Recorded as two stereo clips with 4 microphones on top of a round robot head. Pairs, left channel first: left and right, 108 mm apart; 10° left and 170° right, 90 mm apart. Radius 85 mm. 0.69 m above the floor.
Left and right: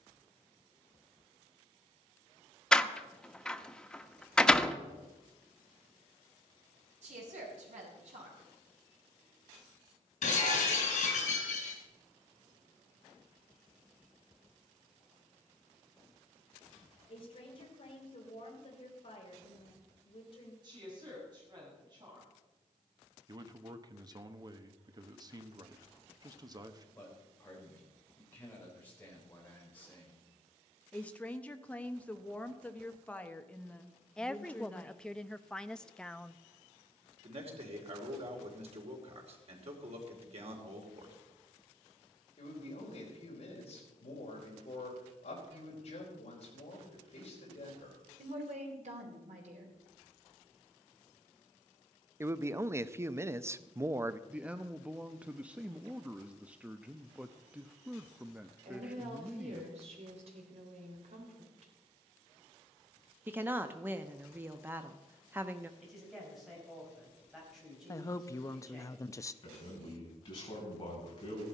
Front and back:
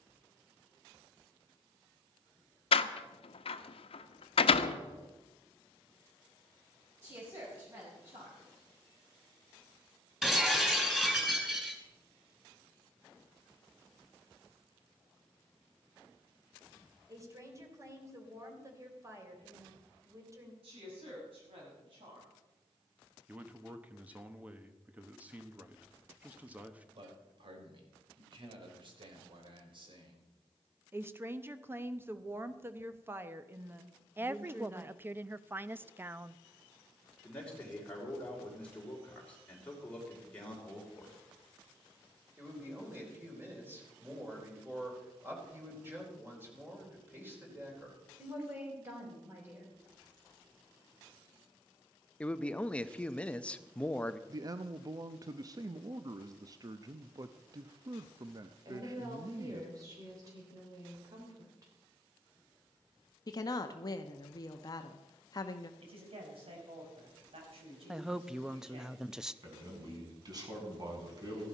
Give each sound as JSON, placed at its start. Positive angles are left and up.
{"t": 2.7, "sound": "a door slam", "azimuth_deg": 5, "distance_m": 0.8}
{"t": 7.0, "sound": "a woman speaking", "azimuth_deg": -110, "distance_m": 4.5}
{"t": 10.2, "sound": "breaking glass", "azimuth_deg": 105, "distance_m": 4.5}
{"t": 17.1, "sound": "a woman speaking", "azimuth_deg": 135, "distance_m": 3.5}
{"t": 20.6, "sound": "a woman speaking", "azimuth_deg": -145, "distance_m": 7.0}
{"t": 23.3, "sound": "a man speaking", "azimuth_deg": -105, "distance_m": 1.1}
{"t": 26.9, "sound": "a man speaking", "azimuth_deg": 165, "distance_m": 4.0}
{"t": 30.9, "sound": "a woman speaking", "azimuth_deg": 155, "distance_m": 1.0}
{"t": 34.2, "sound": "a woman speaking", "azimuth_deg": 165, "distance_m": 0.6}
{"t": 37.2, "sound": "a man speaking", "azimuth_deg": -70, "distance_m": 3.5}
{"t": 42.4, "sound": "a man speaking", "azimuth_deg": 125, "distance_m": 4.0}
{"t": 48.2, "sound": "a woman speaking", "azimuth_deg": -100, "distance_m": 4.0}
{"t": 52.2, "sound": "a man speaking", "azimuth_deg": -50, "distance_m": 0.6}
{"t": 54.3, "sound": "a man speaking", "azimuth_deg": -165, "distance_m": 0.6}
{"t": 58.6, "sound": "a woman speaking", "azimuth_deg": -115, "distance_m": 4.0}
{"t": 63.3, "sound": "a woman speaking", "azimuth_deg": -20, "distance_m": 0.8}
{"t": 65.8, "sound": "a man speaking", "azimuth_deg": 180, "distance_m": 5.0}
{"t": 67.9, "sound": "a woman speaking", "azimuth_deg": 110, "distance_m": 0.6}
{"t": 69.4, "sound": "a man speaking", "azimuth_deg": 150, "distance_m": 5.5}